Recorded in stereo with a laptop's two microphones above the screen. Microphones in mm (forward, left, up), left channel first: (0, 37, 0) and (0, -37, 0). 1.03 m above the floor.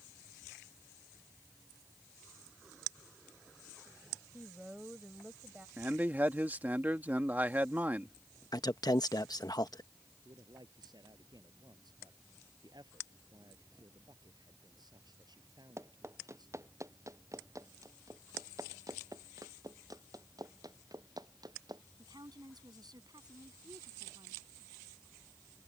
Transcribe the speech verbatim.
He rose and looked back. Andy had his standards and I had mine. I took ten steps and halted. He would have liked to set out again at once, but the effort required to fill the bucket had been such that she found it impossible. The countenance was a surpassingly beautiful one.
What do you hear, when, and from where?
4.3 s a woman speaking: 15° right (ahead or behind)
5.8 s a man speaking: 25° right (ahead or behind)
8.5 s a man speaking: 65° left (ahead or behind)
10.2 s a man speaking: 75° right (ahead or behind)
15.8 s running footsteps: 40° right (ahead or behind); by 21.8 s 65° right (ahead or behind)
22.0 s a woman speaking: 75° right (ahead or behind)